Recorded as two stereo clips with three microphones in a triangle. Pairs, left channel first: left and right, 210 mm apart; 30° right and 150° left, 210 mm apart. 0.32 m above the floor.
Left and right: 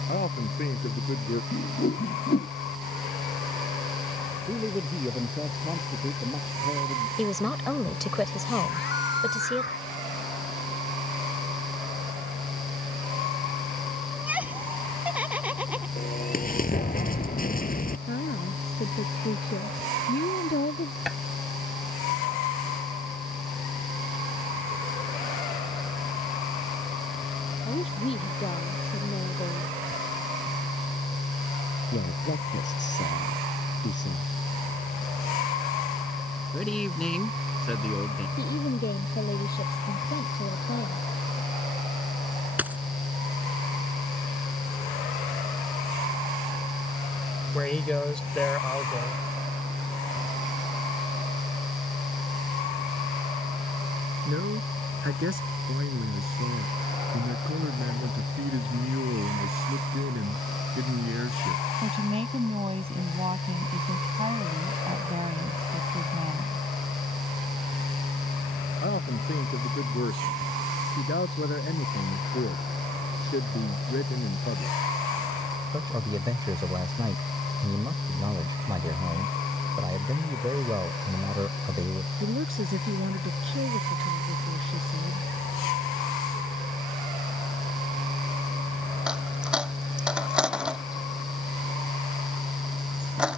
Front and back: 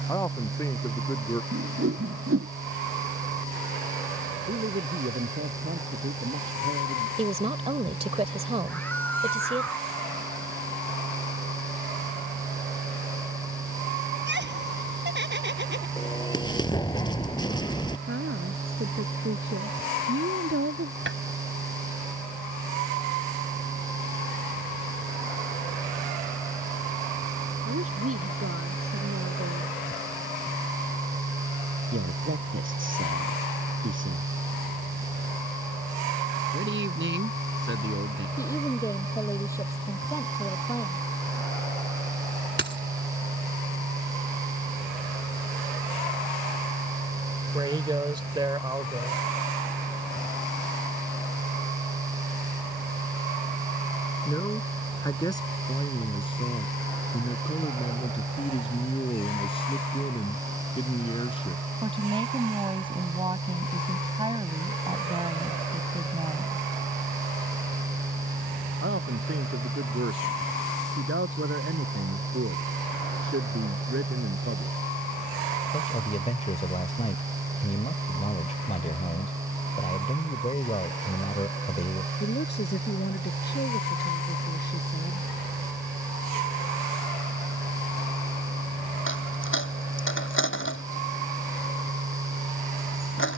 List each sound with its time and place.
0.1 s a man speaking: 45° left
1.5 s a whoosh: 135° left
4.5 s a man speaking: 175° right
7.2 s a woman speaking: straight behind
8.7 s a scream: 50° left
14.1 s laughter: 175° right
16.0 s an explosion: 40° left
18.1 s a woman speaking: 130° left
21.1 s tapping: straight behind
27.6 s a woman speaking: 155° left
31.9 s a man speaking: 125° left
36.5 s a man speaking: 175° left
38.4 s a woman speaking: 45° left
42.6 s a dropped coin: 170° right
47.5 s a man speaking: 170° left
54.2 s a man speaking: 100° right
55.7 s a man speaking: 95° right
61.8 s a woman speaking: 145° right
68.8 s a man speaking: 125° left
75.7 s a man speaking: 35° right
82.2 s a woman speaking: 70° right
89.1 s a dropped coin: 5° right